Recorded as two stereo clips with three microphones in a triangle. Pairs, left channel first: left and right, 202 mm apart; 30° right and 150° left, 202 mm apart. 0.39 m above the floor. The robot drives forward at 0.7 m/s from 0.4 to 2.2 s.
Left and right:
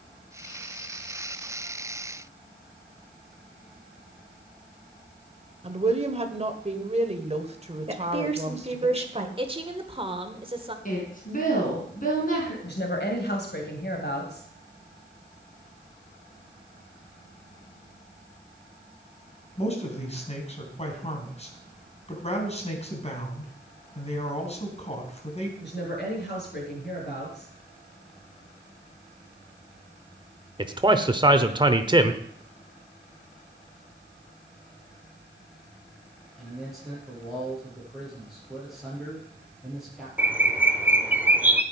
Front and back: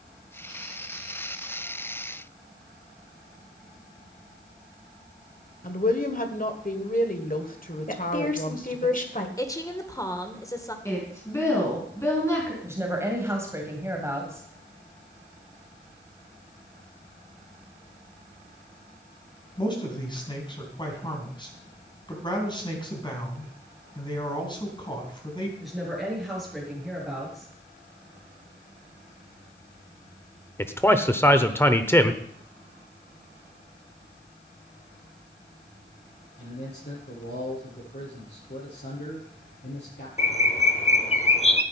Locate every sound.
5.6 s a woman speaking: 45° right, 1.6 m
7.9 s a woman speaking: 45° right, 1.9 m
9.4 s a woman speaking: 85° right, 1.5 m
10.8 s a woman speaking: 45° left, 4.5 m
12.6 s a woman speaking: 75° left, 2.5 m
19.6 s a man speaking: 35° left, 3.5 m
25.6 s a woman speaking: 60° left, 7 m
30.6 s a man speaking: 90° right, 0.9 m
36.4 s a man speaking: straight ahead, 9.5 m
40.2 s a bird: 15° right, 1.2 m